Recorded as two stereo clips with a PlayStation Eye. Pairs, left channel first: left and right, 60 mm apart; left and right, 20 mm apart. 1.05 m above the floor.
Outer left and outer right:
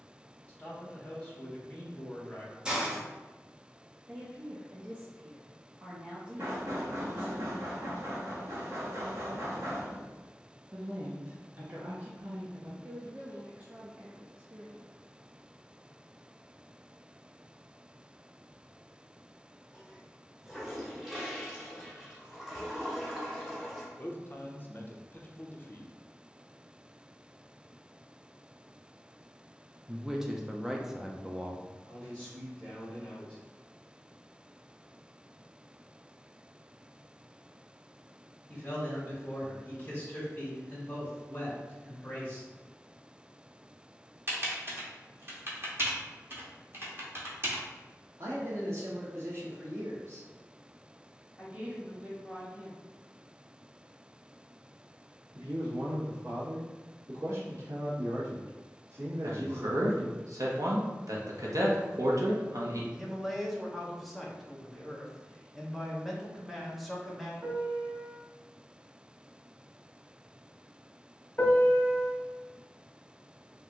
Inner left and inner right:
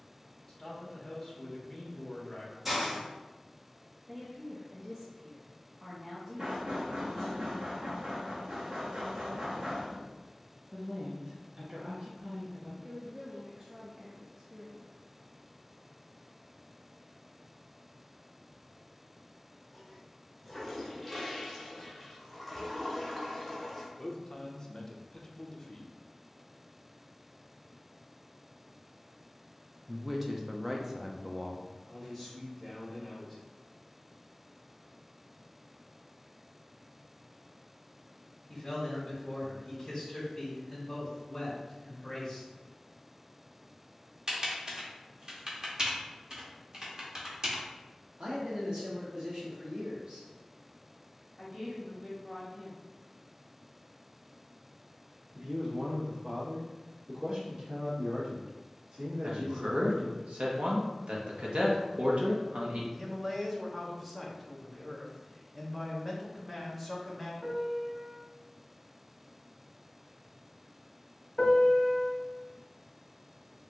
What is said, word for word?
Stop at the house where the green door driver was. They appear and disappear, are now deep. The land, after occupying about it was really a extravagant experience. Both plans met a pitiful defeat. Which is the right side of the wall? Only sweep down and out. He fell down before her. He kissed her feet, and both wept, embraced. I have been in a similar position for years. I gave him a big broad gift. If he was one with the Father, the question cannot be argued. Seeing that Have you heard, said one, that the cadet quartered on the Himalayas were out of sight over the earth, and by a mental command, Sarkamat.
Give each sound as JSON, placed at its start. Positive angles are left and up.
{"t": 0.5, "sound": "a man speaking", "side_deg": 20, "distance_m": 1.5}
{"t": 2.6, "sound": "a hiss", "side_deg": -15, "distance_m": 0.8}
{"t": 4.1, "sound": "a woman speaking", "side_deg": -20, "distance_m": 0.7}
{"t": 6.4, "sound": "knocking", "side_deg": -55, "distance_m": 1.2}
{"t": 10.7, "sound": "a woman speaking", "side_deg": -25, "distance_m": 0.9}
{"t": 12.8, "sound": "a woman speaking", "side_deg": -25, "distance_m": 0.5}
{"t": 18.5, "sound": "a toilet flushing", "side_deg": -5, "distance_m": 1.0}
{"t": 24.0, "sound": "a man speaking", "side_deg": 35, "distance_m": 0.6}
{"t": 29.9, "sound": "a man speaking", "side_deg": -10, "distance_m": 0.5}
{"t": 31.9, "sound": "a man speaking", "side_deg": -20, "distance_m": 1.4}
{"t": 38.5, "sound": "a man speaking", "side_deg": 30, "distance_m": 1.7}
{"t": 44.3, "sound": "typing on a keyboard", "side_deg": -40, "distance_m": 1.0}
{"t": 48.2, "sound": "a man speaking", "side_deg": -45, "distance_m": 1.8}
{"t": 51.4, "sound": "a woman speaking", "side_deg": -25, "distance_m": 2.0}
{"t": 55.3, "sound": "a man speaking", "side_deg": -55, "distance_m": 1.7}
{"t": 59.2, "sound": "a man speaking", "side_deg": -65, "distance_m": 1.1}
{"t": 62.9, "sound": "a man speaking", "side_deg": 0, "distance_m": 0.9}
{"t": 67.4, "sound": "a piano", "side_deg": -35, "distance_m": 0.8}
{"t": 71.4, "sound": "a piano", "side_deg": 30, "distance_m": 0.8}